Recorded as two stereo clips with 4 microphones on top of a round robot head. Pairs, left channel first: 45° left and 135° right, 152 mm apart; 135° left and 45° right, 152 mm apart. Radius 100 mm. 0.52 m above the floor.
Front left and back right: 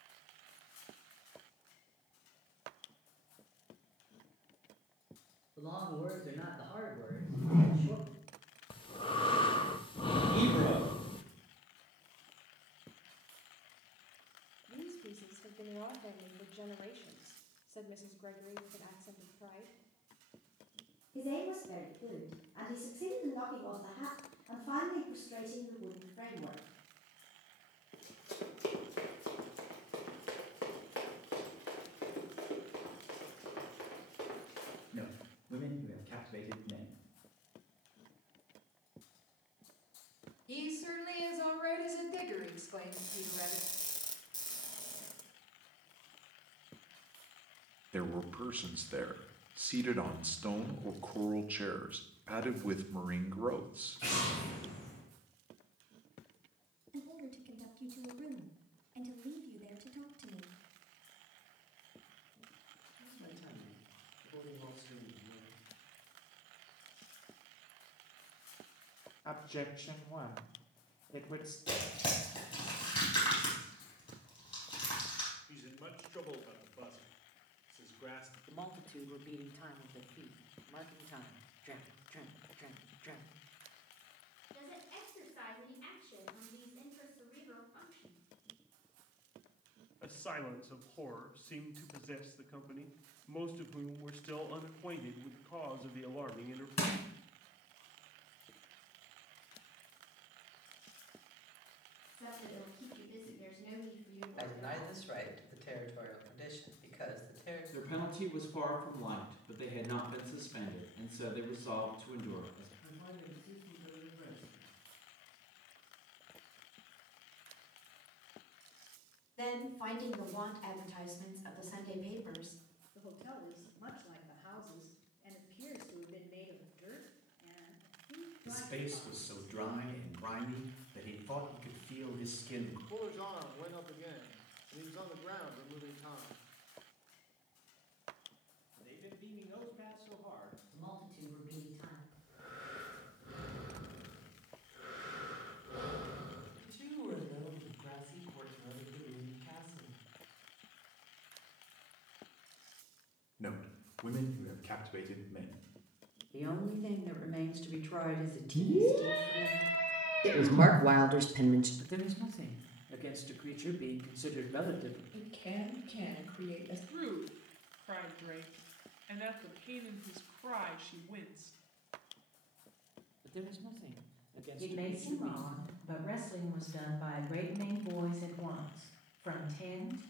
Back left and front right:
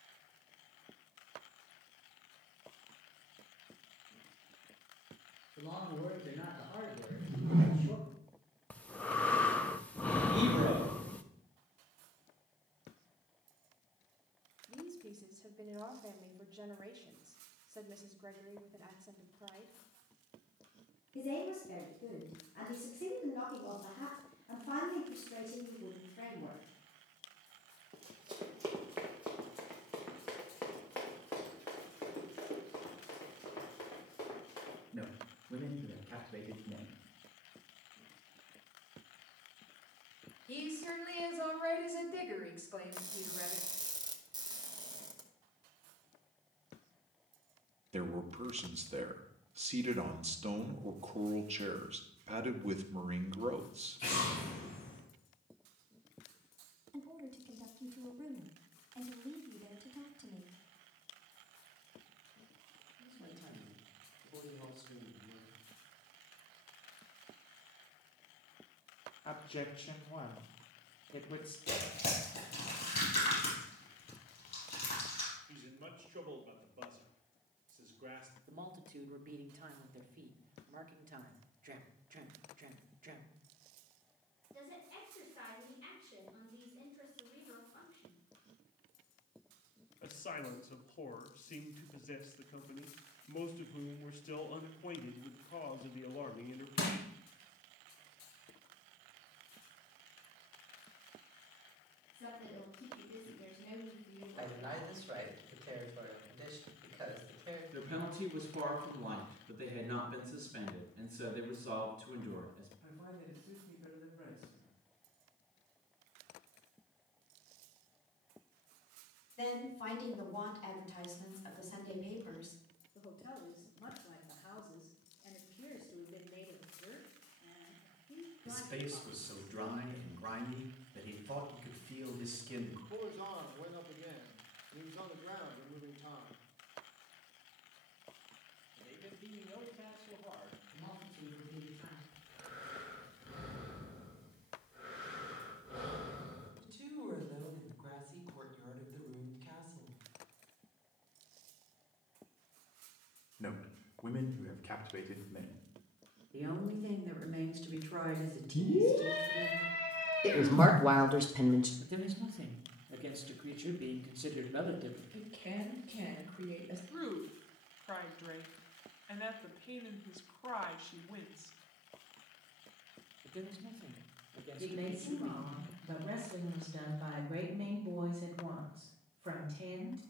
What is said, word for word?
The long words are not the hard words. They're short. Ebro. These pieces have been in our family for generations, said Missus Gregory with an accent of pride. His aim was very good, and he succeeded in knocking off the hat and finally frustrating the wooden framework. No, women who have captivated men. He certainly is all right as a digger, exclaimed Peter Rabbit. There were persons there, seated on stone or coral chairs, padded with marine growths. An order to conduct you to a room, and to leave you there to talk to me. Where's my time? Objection one. It would stay. He's in much trouble about the buzzing. It's his grasp. The multitude were beating time with their feet, marking time. Tramp, tramp, tramp, tramp. Does it exercise any action on these intracerebral functions? A silence of horror seemed to possess the company, most of whom were still unacquainted with the cause of the alarming interference. Except that it'll keep you busy. There's no need for you. I deny this right to the territorial condition because the territorial... Their penalty was far from light, but they had not been suspended, and so they resolved to endure it. Then, finding the want advertisements of the Sunday papers, the hotel is much like the houses and appears to have been made of dirt and his face was so dry and grimy that he thought he could feel his skin. Fuller's arm went up again, and he was on the ground removing time. They've been beating the old cat so hard, the multitude were beating time. Two were alone in the grassy courtyard of the ruined castle. Note, women who have captivated men. The only thing that remains to be tried is a tease. It was Mark Wilder's penmanship. But there is nothing against a creature being considered relatively. It can, can create a brood, cried Drake, and at the pain in his cry she winced. But there is nothing against it. It may seem odd, but wrestling was done by a great many boys at once, from ten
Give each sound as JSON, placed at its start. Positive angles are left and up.
{"t": 5.6, "sound": "a man speaking", "azimuth_deg": 110, "distance_m": 2.5}
{"t": 7.1, "sound": "a whoosh", "azimuth_deg": -30, "distance_m": 0.7}
{"t": 8.7, "sound": "breathing", "azimuth_deg": 60, "distance_m": 0.6}
{"t": 10.3, "sound": "a man speaking", "azimuth_deg": 0, "distance_m": 3.0}
{"t": 14.7, "sound": "a woman speaking", "azimuth_deg": 10, "distance_m": 1.4}
{"t": 21.1, "sound": "a woman speaking", "azimuth_deg": 105, "distance_m": 3.5}
{"t": 27.9, "sound": "running footsteps", "azimuth_deg": 10, "distance_m": 1.5}
{"t": 34.9, "sound": "a man speaking", "azimuth_deg": 45, "distance_m": 5.5}
{"t": 40.5, "sound": "a woman speaking", "azimuth_deg": 55, "distance_m": 2.5}
{"t": 42.9, "sound": "crushing", "azimuth_deg": 0, "distance_m": 1.1}
{"t": 47.9, "sound": "a man speaking", "azimuth_deg": -60, "distance_m": 0.9}
{"t": 54.0, "sound": "an explosion", "azimuth_deg": 90, "distance_m": 5.5}
{"t": 56.9, "sound": "a woman speaking", "azimuth_deg": -120, "distance_m": 1.4}
{"t": 63.0, "sound": "a man speaking", "azimuth_deg": 45, "distance_m": 4.0}
{"t": 69.2, "sound": "a man speaking", "azimuth_deg": 100, "distance_m": 1.1}
{"t": 71.7, "sound": "tearing paper", "azimuth_deg": 105, "distance_m": 4.0}
{"t": 75.5, "sound": "a man speaking", "azimuth_deg": -25, "distance_m": 1.7}
{"t": 78.5, "sound": "a man speaking", "azimuth_deg": -30, "distance_m": 1.3}
{"t": 84.5, "sound": "a woman speaking", "azimuth_deg": 75, "distance_m": 5.5}
{"t": 90.0, "sound": "a man speaking", "azimuth_deg": 125, "distance_m": 1.1}
{"t": 96.8, "sound": "crushing", "azimuth_deg": 100, "distance_m": 3.0}
{"t": 102.1, "sound": "a woman speaking", "azimuth_deg": 90, "distance_m": 5.0}
{"t": 104.4, "sound": "a man speaking", "azimuth_deg": 15, "distance_m": 3.0}
{"t": 107.7, "sound": "a woman speaking", "azimuth_deg": -10, "distance_m": 3.5}
{"t": 112.8, "sound": "a man speaking", "azimuth_deg": 50, "distance_m": 3.0}
{"t": 119.4, "sound": "a woman speaking", "azimuth_deg": 85, "distance_m": 4.0}
{"t": 123.0, "sound": "a woman speaking", "azimuth_deg": 75, "distance_m": 1.5}
{"t": 128.4, "sound": "a man speaking", "azimuth_deg": -5, "distance_m": 3.0}
{"t": 132.9, "sound": "a man speaking", "azimuth_deg": -15, "distance_m": 1.8}
{"t": 138.8, "sound": "a man speaking", "azimuth_deg": 45, "distance_m": 2.5}
{"t": 140.7, "sound": "a man speaking", "azimuth_deg": 75, "distance_m": 5.5}
{"t": 142.1, "sound": "breathing", "azimuth_deg": 40, "distance_m": 5.5}
{"t": 146.6, "sound": "a woman speaking", "azimuth_deg": 10, "distance_m": 4.0}
{"t": 153.4, "sound": "a man speaking", "azimuth_deg": 60, "distance_m": 1.8}
{"t": 156.3, "sound": "a woman speaking", "azimuth_deg": -5, "distance_m": 1.9}
{"t": 158.5, "sound": "a scream", "azimuth_deg": 115, "distance_m": 1.9}
{"t": 160.2, "sound": "a woman speaking", "azimuth_deg": -130, "distance_m": 1.3}
{"t": 161.8, "sound": "a man speaking", "azimuth_deg": -15, "distance_m": 1.5}
{"t": 165.1, "sound": "a woman speaking", "azimuth_deg": -15, "distance_m": 3.5}
{"t": 166.9, "sound": "a woman speaking", "azimuth_deg": -150, "distance_m": 1.0}
{"t": 173.2, "sound": "a man speaking", "azimuth_deg": -90, "distance_m": 1.1}
{"t": 174.6, "sound": "a woman speaking", "azimuth_deg": 5, "distance_m": 2.0}